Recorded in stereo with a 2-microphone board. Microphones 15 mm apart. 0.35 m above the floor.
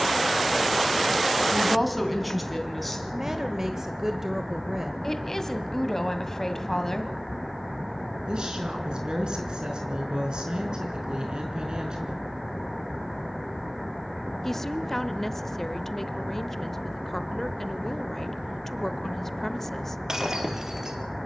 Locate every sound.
1.5 s a woman speaking: 5° left (ahead or behind), 3.5 m; by 3.0 s 15° left (ahead or behind), 4 m
3.1 s a woman speaking: 30° right (ahead or behind), 1.6 m
5.0 s a woman speaking: 35° left (ahead or behind), 2 m
8.3 s a woman speaking: 75° right (ahead or behind), 4.5 m
14.4 s a woman speaking: 20° left (ahead or behind), 0.9 m
20.1 s breaking glass: 30° right (ahead or behind), 2.5 m